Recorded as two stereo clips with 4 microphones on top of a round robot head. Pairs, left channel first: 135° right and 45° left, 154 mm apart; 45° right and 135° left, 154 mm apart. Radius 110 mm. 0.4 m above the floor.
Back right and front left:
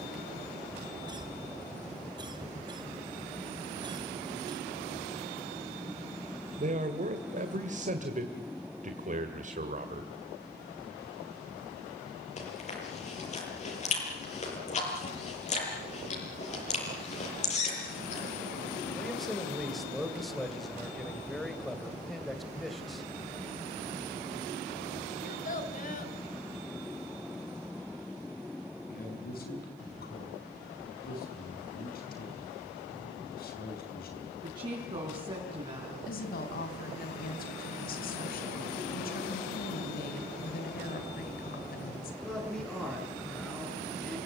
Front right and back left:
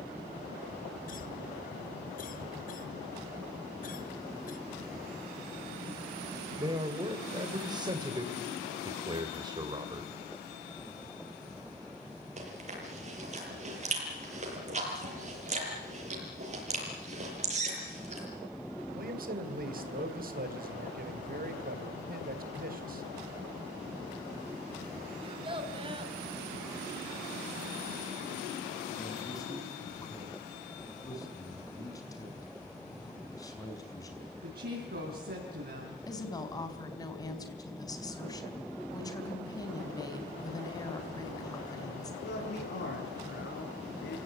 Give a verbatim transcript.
They are worth every cent of it, declared Mister Robert. Williamson and Reese load the sledges and are getting very clever and expeditious. The chief goes Sentinel. Isabel offered no answer to this assertion, which her companion made with an air of great confidence. Well, we are.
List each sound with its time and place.
1.1 s a cough: 15° right, 2.5 m
6.6 s a man speaking: 75° left, 2 m
12.4 s chewing: straight behind, 7.5 m
18.9 s a man speaking: 135° left, 3 m
25.2 s a child speaking: 170° right, 3 m
28.9 s a man speaking: 115° right, 6 m
34.4 s a woman speaking: 105° left, 5 m
36.1 s a woman speaking: 110° right, 4.5 m
42.2 s a man speaking: 50° right, 6.5 m